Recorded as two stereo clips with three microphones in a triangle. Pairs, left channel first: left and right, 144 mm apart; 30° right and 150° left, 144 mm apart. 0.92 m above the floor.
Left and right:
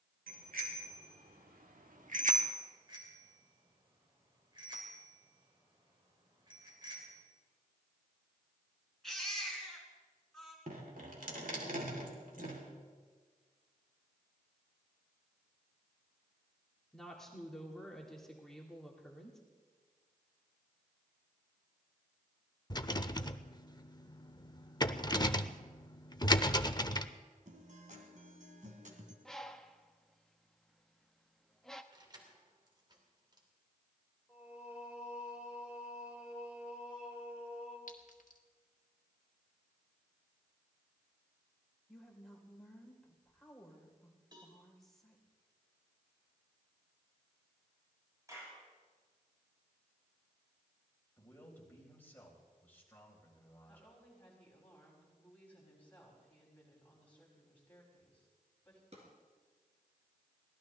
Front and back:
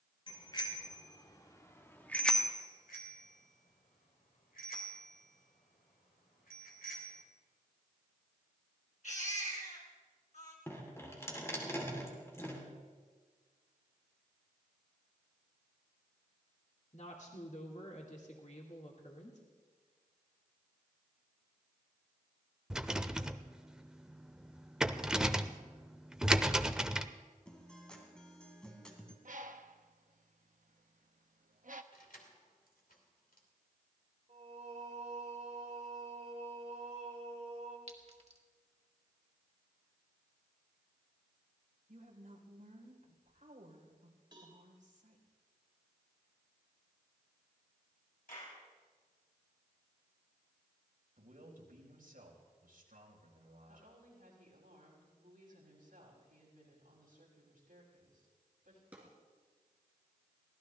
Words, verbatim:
Not smooth over a disagreeable occurrence? You have not learned the power of far sight. The will to be himself was stronger than Not logic. only had he alarmed Louise and himself, he admitted on the circular staircase, but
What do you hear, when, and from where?
0.3 s a bicycle bell: 85° right, 2.5 m; by 2.5 s 120° right, 1.0 m
2.6 s a bicycle bell: 30° right, 3 m
9.0 s a baby crying: 5° left, 3.5 m
10.7 s dripping: 100° right, 3 m
16.9 s a woman speaking: 5° left, 2.0 m
22.7 s a rattle: 70° left, 0.6 m
27.4 s a guitar: 115° right, 2 m
29.2 s a bird: 175° left, 0.8 m
31.9 s keys jangling: 30° right, 2.5 m
34.3 s singing: 170° right, 3.5 m
37.9 s a clink: 115° left, 1.6 m
41.9 s a woman speaking: straight behind, 3.5 m
44.3 s a cowbell: 150° right, 3.5 m
48.3 s a clap: 20° right, 5.5 m
51.2 s a man speaking: 165° left, 4 m
53.7 s a woman speaking: 170° left, 6 m
58.9 s a drawer: 130° right, 3.5 m